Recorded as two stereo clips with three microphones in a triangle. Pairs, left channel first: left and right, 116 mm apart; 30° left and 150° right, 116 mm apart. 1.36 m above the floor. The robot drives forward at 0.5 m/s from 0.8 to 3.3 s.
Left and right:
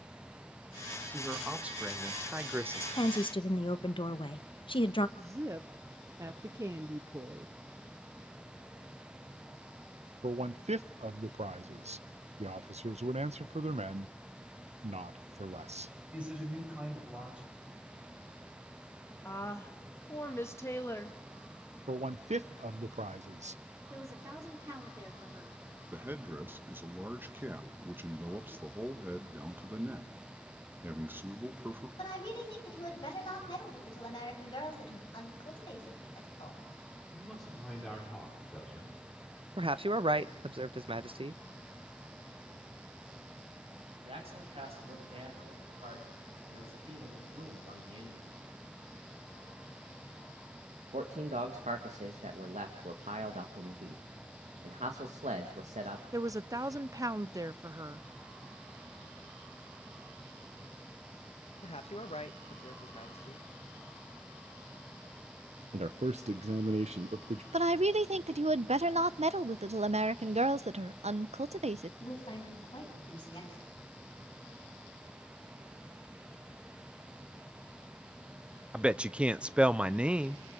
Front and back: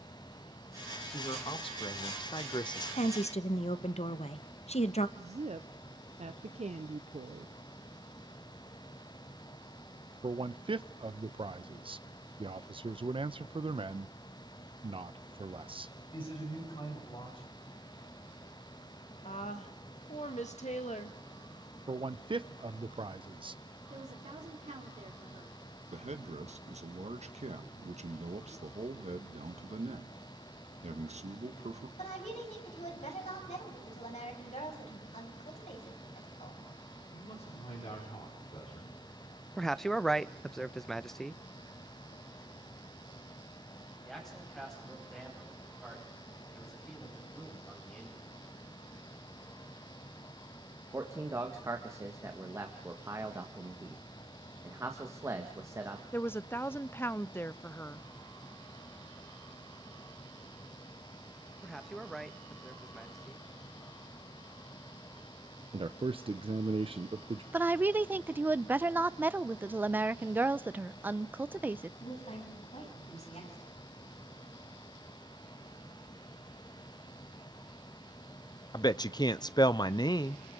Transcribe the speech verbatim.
Your offspring is tigress. Pansy stood in the open doorway. She had drunk Zip at the candy pull. For one-fifth of the prizes, the officers would answer for their men, not for less. Is it a new kind of lot? Ah, poor Miss Taylor. For one-fifth of the prizes. There was a thousand pounds there for her. The headdress is a large cap which envelops the whole head down to the neck, having suitable perfect. But I really think that you had better not meddle with little American girls and uncultivated, as you call them. What's behind our talk, Professor? Perhaps you are right, observed His Majesty. Jackson cast a look dancing at the party. There was a feeling of gloom among the Indians. Fourteen dogs' carcasses that were left were piled up in a heap, and Hassel's sledge was set up. There was a thousand pounds there for her. Perhaps you are right, observed His Majesty. And our first examination of the... But I really think that you had better not meddle with little American girls that are uncultivated. You will find them quite enthusiastic. I bet you can't spell my name.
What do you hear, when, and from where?
1.1 s a man speaking: 10° right, 1.5 m; by 2.9 s 20° right, 0.6 m
3.0 s a woman speaking: 45° left, 1.1 m; by 5.1 s 50° left, 1.0 m
5.2 s a woman speaking: 155° right, 0.7 m
10.2 s a man speaking: 110° right, 0.7 m
16.1 s a man speaking: 10° right, 8 m
19.2 s a woman speaking: 25° left, 1.9 m
21.9 s a man speaking: 105° right, 0.7 m
23.9 s a woman speaking: 155° right, 3 m
25.9 s a man speaking: 160° right, 1.8 m
32.0 s a woman speaking: 40° left, 6.5 m
37.1 s a man speaking: straight ahead, 4.5 m
39.6 s a man speaking: 55° right, 0.7 m
44.0 s a man speaking: 55° right, 9.5 m
50.9 s a man speaking: 85° right, 1.5 m
56.1 s a woman speaking: 40° right, 0.5 m
61.6 s a man speaking: 120° left, 1.2 m
65.7 s a man speaking: 110° right, 0.7 m
67.5 s a woman speaking: 75° right, 0.6 m
72.0 s a woman speaking: 40° left, 9 m
78.7 s a man speaking: 10° right, 0.6 m